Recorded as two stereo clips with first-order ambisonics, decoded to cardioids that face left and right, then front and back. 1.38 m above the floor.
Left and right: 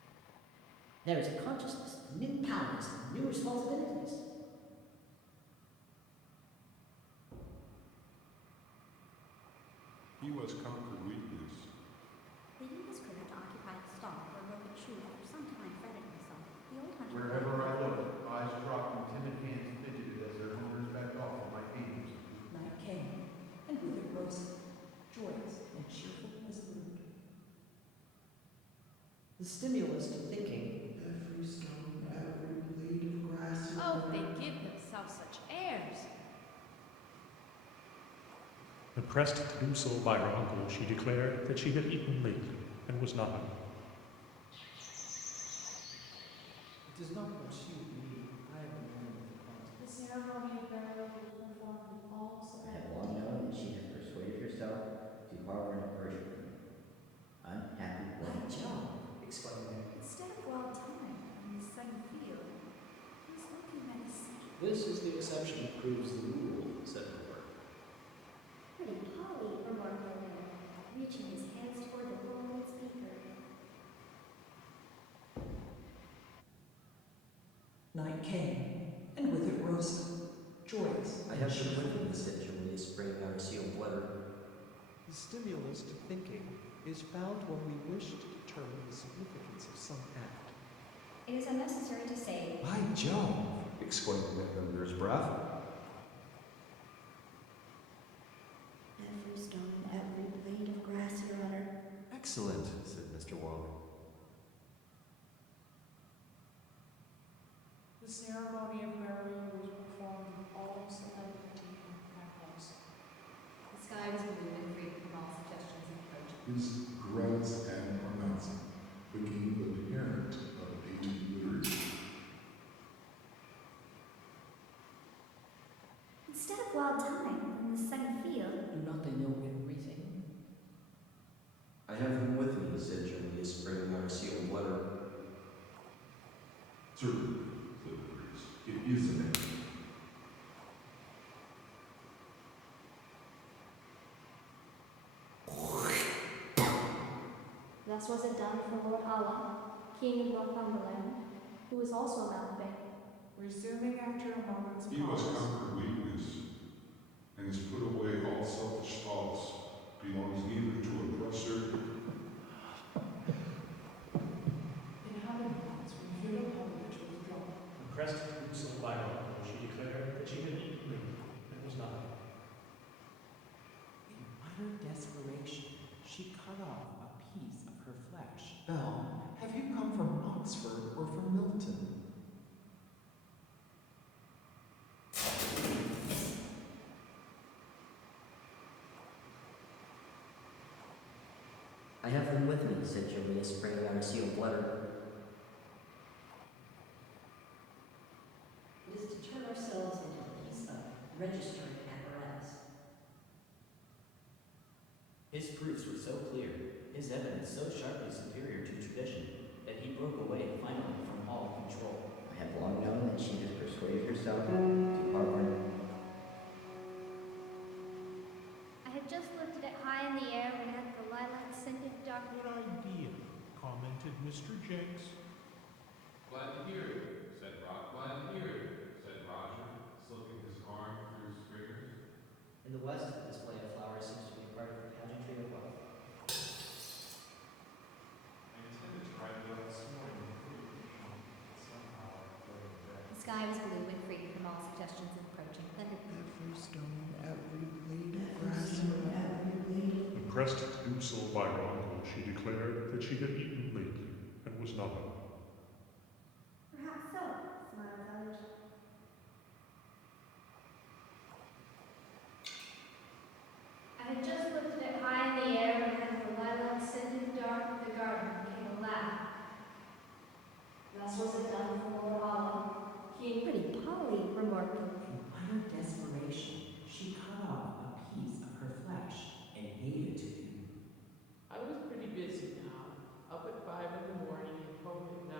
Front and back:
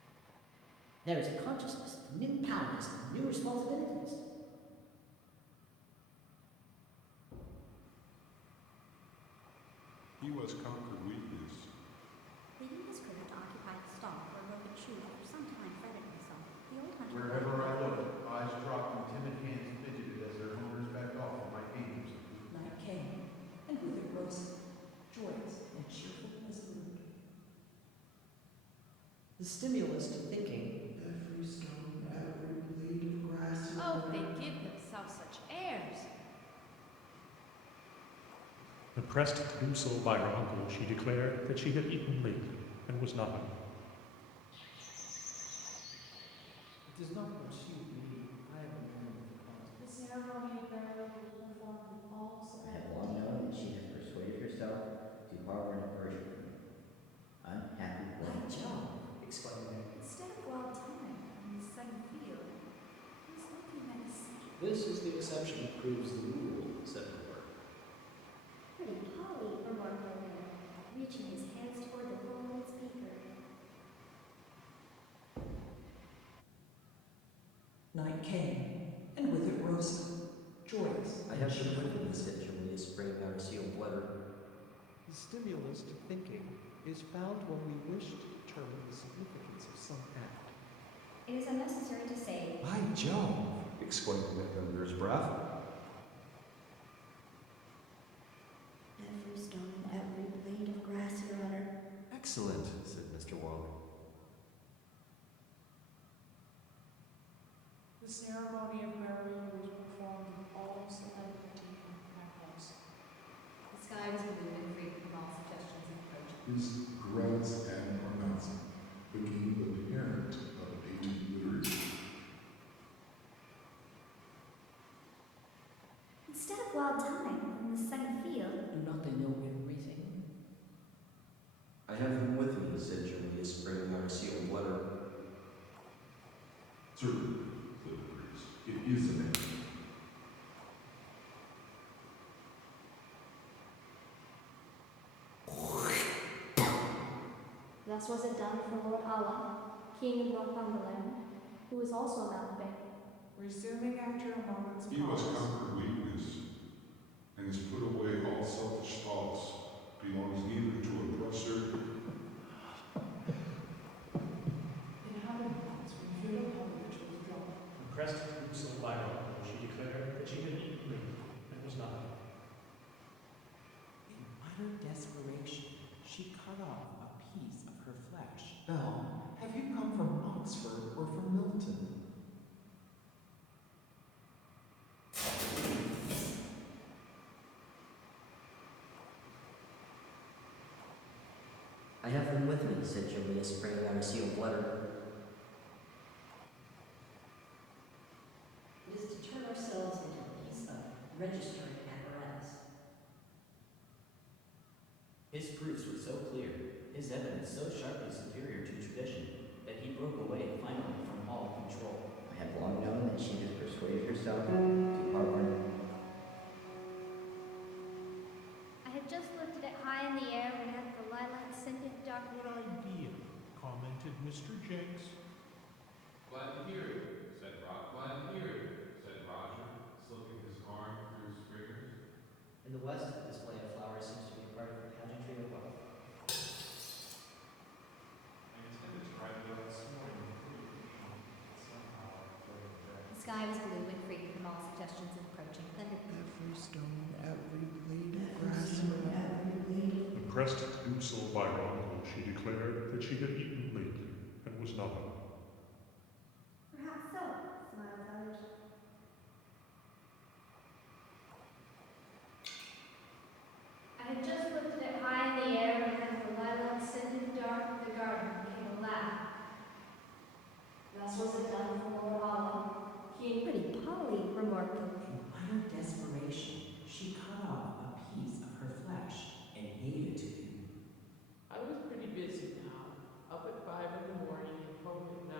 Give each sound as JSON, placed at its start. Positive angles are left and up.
{"t": 1.1, "sound": "a man speaking", "azimuth_deg": -95, "distance_m": 0.7}
{"t": 7.3, "sound": "a thud", "azimuth_deg": -40, "distance_m": 1.8}
{"t": 10.2, "sound": "a man speaking", "azimuth_deg": -30, "distance_m": 0.7}
{"t": 12.6, "sound": "a woman speaking", "azimuth_deg": 170, "distance_m": 0.8}
{"t": 17.1, "sound": "a man speaking", "azimuth_deg": -55, "distance_m": 1.3}
{"t": 22.5, "sound": "a woman speaking", "azimuth_deg": 35, "distance_m": 1.0}
{"t": 29.4, "sound": "a man speaking", "azimuth_deg": -145, "distance_m": 1.2}
{"t": 31.0, "sound": "a woman speaking", "azimuth_deg": -125, "distance_m": 1.7}
{"t": 33.8, "sound": "a woman speaking", "azimuth_deg": 85, "distance_m": 0.6}
{"t": 39.0, "sound": "a man speaking", "azimuth_deg": 45, "distance_m": 0.6}
{"t": 44.5, "sound": "a bird", "azimuth_deg": 30, "distance_m": 0.8}
{"t": 46.9, "sound": "a man speaking", "azimuth_deg": -15, "distance_m": 1.0}
{"t": 49.8, "sound": "a woman speaking", "azimuth_deg": 80, "distance_m": 1.0}
{"t": 52.6, "sound": "a man speaking", "azimuth_deg": -20, "distance_m": 0.9}
{"t": 58.2, "sound": "a man speaking", "azimuth_deg": -25, "distance_m": 1.7}
{"t": 60.0, "sound": "a woman speaking", "azimuth_deg": 85, "distance_m": 1.2}
{"t": 64.6, "sound": "a man speaking", "azimuth_deg": -110, "distance_m": 1.1}
{"t": 68.8, "sound": "a woman speaking", "azimuth_deg": -125, "distance_m": 1.6}
{"t": 75.4, "sound": "a thud", "azimuth_deg": 125, "distance_m": 0.8}
{"t": 77.9, "sound": "a woman speaking", "azimuth_deg": 20, "distance_m": 1.2}
{"t": 81.3, "sound": "a man speaking", "azimuth_deg": -50, "distance_m": 1.2}
{"t": 85.1, "sound": "a man speaking", "azimuth_deg": 25, "distance_m": 0.6}
{"t": 91.3, "sound": "a woman speaking", "azimuth_deg": 55, "distance_m": 1.3}
{"t": 92.6, "sound": "a man speaking", "azimuth_deg": 135, "distance_m": 0.9}
{"t": 99.0, "sound": "a woman speaking", "azimuth_deg": -100, "distance_m": 0.8}
{"t": 102.1, "sound": "a man speaking", "azimuth_deg": 25, "distance_m": 0.7}
{"t": 108.0, "sound": "a woman speaking", "azimuth_deg": 155, "distance_m": 1.1}
{"t": 113.7, "sound": "a woman speaking", "azimuth_deg": -45, "distance_m": 1.2}
{"t": 116.5, "sound": "a man speaking", "azimuth_deg": -35, "distance_m": 2.0}
{"t": 121.6, "sound": "a camera shutter", "azimuth_deg": -75, "distance_m": 2.0}
{"t": 126.3, "sound": "a woman speaking", "azimuth_deg": -80, "distance_m": 1.1}
{"t": 128.7, "sound": "a man speaking", "azimuth_deg": 0, "distance_m": 1.0}
{"t": 131.9, "sound": "a man speaking", "azimuth_deg": -160, "distance_m": 1.7}
{"t": 137.0, "sound": "a man speaking", "azimuth_deg": -50, "distance_m": 2.0}
{"t": 139.3, "sound": "a crack", "azimuth_deg": 130, "distance_m": 0.5}
{"t": 145.5, "sound": "throat clearing", "azimuth_deg": -45, "distance_m": 0.6}
{"t": 147.9, "sound": "a woman speaking", "azimuth_deg": -110, "distance_m": 0.6}
{"t": 153.4, "sound": "a woman speaking", "azimuth_deg": -65, "distance_m": 1.1}
{"t": 154.9, "sound": "a man speaking", "azimuth_deg": -175, "distance_m": 2.5}
{"t": 161.7, "sound": "breathing", "azimuth_deg": -95, "distance_m": 0.5}
{"t": 165.0, "sound": "a woman speaking", "azimuth_deg": 150, "distance_m": 2.5}
{"t": 167.8, "sound": "a man speaking", "azimuth_deg": -135, "distance_m": 1.7}
{"t": 174.1, "sound": "a woman speaking", "azimuth_deg": 0, "distance_m": 0.9}
{"t": 178.7, "sound": "a woman speaking", "azimuth_deg": 45, "distance_m": 1.1}
{"t": 185.1, "sound": "tape being pulled", "azimuth_deg": 75, "distance_m": 1.6}
{"t": 192.0, "sound": "a man speaking", "azimuth_deg": 105, "distance_m": 1.2}
{"t": 198.9, "sound": "a man speaking", "azimuth_deg": -145, "distance_m": 2.0}
{"t": 205.3, "sound": "a man speaking", "azimuth_deg": 80, "distance_m": 1.6}
{"t": 212.3, "sound": "a man speaking", "azimuth_deg": 130, "distance_m": 1.2}
{"t": 214.5, "sound": "a piano", "azimuth_deg": 140, "distance_m": 1.5}
{"t": 218.8, "sound": "a woman speaking", "azimuth_deg": -50, "distance_m": 0.6}
{"t": 222.3, "sound": "a man speaking", "azimuth_deg": 60, "distance_m": 0.5}
{"t": 226.3, "sound": "a man speaking", "azimuth_deg": 85, "distance_m": 1.9}
{"t": 227.9, "sound": "a man speaking", "azimuth_deg": 135, "distance_m": 2.5}
{"t": 232.6, "sound": "a man speaking", "azimuth_deg": -90, "distance_m": 2.0}
{"t": 236.3, "sound": "cutlery clinking", "azimuth_deg": -10, "distance_m": 1.5}
{"t": 238.5, "sound": "a man speaking", "azimuth_deg": 155, "distance_m": 3.0}
{"t": 243.1, "sound": "a woman speaking", "azimuth_deg": -85, "distance_m": 0.9}
{"t": 246.1, "sound": "a woman speaking", "azimuth_deg": 160, "distance_m": 0.6}
{"t": 248.1, "sound": "a woman speaking", "azimuth_deg": 180, "distance_m": 1.6}
{"t": 250.1, "sound": "a man speaking", "azimuth_deg": 40, "distance_m": 0.8}
{"t": 256.7, "sound": "a woman speaking", "azimuth_deg": -80, "distance_m": 2.5}
{"t": 262.4, "sound": "dripping", "azimuth_deg": 30, "distance_m": 1.2}
{"t": 264.0, "sound": "a woman speaking", "azimuth_deg": -110, "distance_m": 2.5}
{"t": 270.9, "sound": "a woman speaking", "azimuth_deg": 140, "distance_m": 2.5}
{"t": 273.4, "sound": "a woman speaking", "azimuth_deg": -60, "distance_m": 0.7}
{"t": 275.0, "sound": "a woman speaking", "azimuth_deg": -95, "distance_m": 2.0}
{"t": 281.5, "sound": "a woman speaking", "azimuth_deg": 0, "distance_m": 1.4}